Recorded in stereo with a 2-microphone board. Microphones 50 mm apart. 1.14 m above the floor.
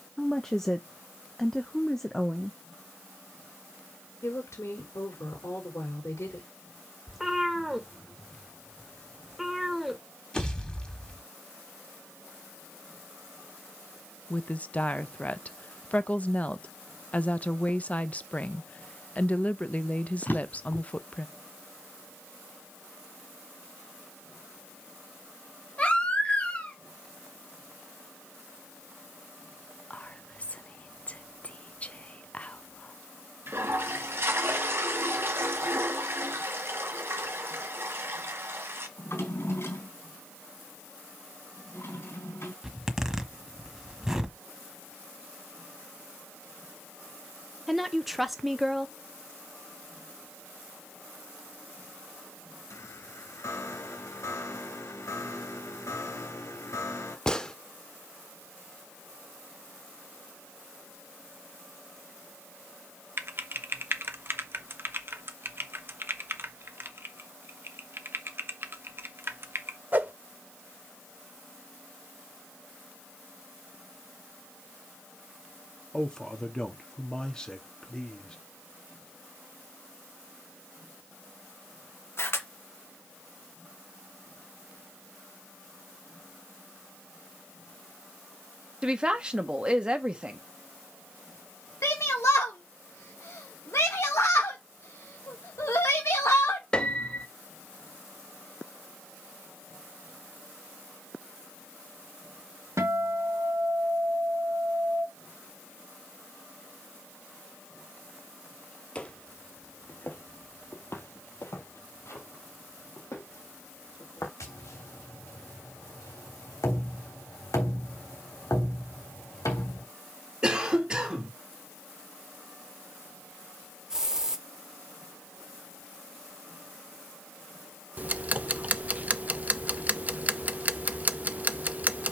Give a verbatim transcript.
How much is it, and to whom is it owing? He looked me over all the while they did it. Ow! Ow! With this dire threat, Freckles knelt, as at a wayside spring, and deliberately laid his lips on the footprint. Cannot you trust me, girl? Oh, Father, don't. For my sake, please. To be fashionable is everything. Leave me alone! Leave me alone! Leave me alone!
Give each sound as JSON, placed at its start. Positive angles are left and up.
{"t": 0.2, "sound": "a woman speaking", "side_deg": 10, "distance_m": 0.8}
{"t": 4.2, "sound": "a woman speaking", "side_deg": 60, "distance_m": 3.5}
{"t": 7.1, "sound": "a cat meowing", "side_deg": 0, "distance_m": 1.2}
{"t": 10.3, "sound": "a pop", "side_deg": 15, "distance_m": 2.5}
{"t": 14.3, "sound": "a woman speaking", "side_deg": 25, "distance_m": 0.7}
{"t": 20.3, "sound": "a drawer", "side_deg": 40, "distance_m": 4.0}
{"t": 25.8, "sound": "a baby crying", "side_deg": 25, "distance_m": 2.0}
{"t": 29.9, "sound": "whispering", "side_deg": 25, "distance_m": 0.5}
{"t": 33.5, "sound": "a toilet flushing", "side_deg": -50, "distance_m": 1.6}
{"t": 39.0, "sound": "a drawer", "side_deg": 50, "distance_m": 3.5}
{"t": 42.6, "sound": "a zipper", "side_deg": -10, "distance_m": 1.4}
{"t": 47.7, "sound": "a woman speaking", "side_deg": -5, "distance_m": 1.0}
{"t": 52.7, "sound": "a chime", "side_deg": 70, "distance_m": 3.5}
{"t": 57.3, "sound": "a gunshot", "side_deg": 15, "distance_m": 0.8}
{"t": 63.2, "sound": "typing on a keyboard", "side_deg": -45, "distance_m": 0.9}
{"t": 69.9, "sound": "a whoosh", "side_deg": -35, "distance_m": 1.1}
{"t": 75.9, "sound": "a man speaking", "side_deg": 15, "distance_m": 2.0}
{"t": 82.2, "sound": "a camera shutter", "side_deg": 50, "distance_m": 1.8}
{"t": 88.8, "sound": "a woman speaking", "side_deg": -20, "distance_m": 1.3}
{"t": 91.8, "sound": "a shout", "side_deg": 60, "distance_m": 1.4}
{"t": 96.7, "sound": "a piano", "side_deg": 20, "distance_m": 0.8}
{"t": 102.8, "sound": "a guitar", "side_deg": -70, "distance_m": 1.4}
{"t": 109.0, "sound": "footsteps", "side_deg": 25, "distance_m": 1.6}
{"t": 114.4, "sound": "tapping", "side_deg": 80, "distance_m": 3.0}
{"t": 120.4, "sound": "a cough", "side_deg": -20, "distance_m": 2.5}
{"t": 123.9, "sound": "a hiss", "side_deg": -10, "distance_m": 0.8}
{"t": 128.0, "sound": "ticking", "side_deg": -30, "distance_m": 0.5}